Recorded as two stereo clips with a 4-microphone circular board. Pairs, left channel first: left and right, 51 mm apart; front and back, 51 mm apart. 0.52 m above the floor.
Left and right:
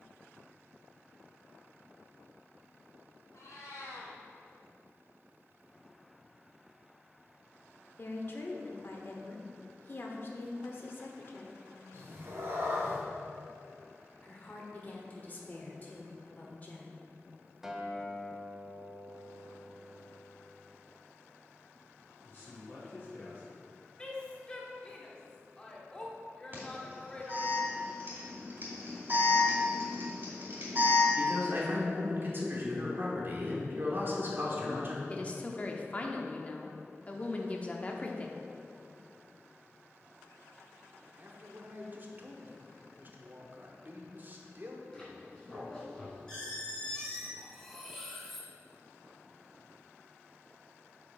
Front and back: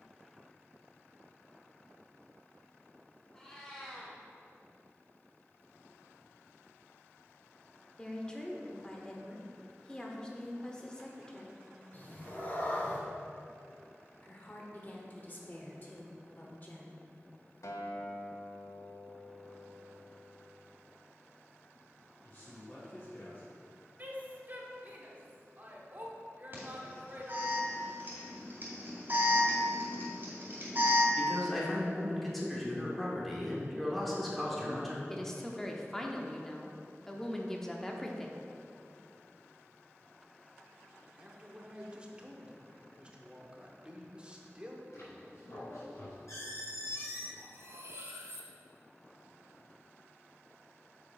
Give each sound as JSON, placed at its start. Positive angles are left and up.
{"t": 3.3, "sound": "a cat meowing", "azimuth_deg": 75, "distance_m": 2.5}
{"t": 8.0, "sound": "a woman speaking", "azimuth_deg": 70, "distance_m": 1.0}
{"t": 11.9, "sound": "a cat meowing", "azimuth_deg": -60, "distance_m": 1.8}
{"t": 14.2, "sound": "a woman speaking", "azimuth_deg": 45, "distance_m": 1.3}
{"t": 17.6, "sound": "a guitar", "azimuth_deg": -5, "distance_m": 0.7}
{"t": 22.2, "sound": "a man speaking", "azimuth_deg": 50, "distance_m": 2.5}
{"t": 24.0, "sound": "a woman speaking", "azimuth_deg": 155, "distance_m": 1.2}
{"t": 26.5, "sound": "an alarm", "azimuth_deg": -135, "distance_m": 2.0}
{"t": 31.1, "sound": "a man speaking", "azimuth_deg": -90, "distance_m": 1.5}
{"t": 35.1, "sound": "a woman speaking", "azimuth_deg": 70, "distance_m": 0.7}
{"t": 41.2, "sound": "a man speaking", "azimuth_deg": -120, "distance_m": 0.9}
{"t": 44.9, "sound": "a squeak", "azimuth_deg": 15, "distance_m": 2.5}
{"t": 47.4, "sound": "cutlery clinking", "azimuth_deg": 175, "distance_m": 1.2}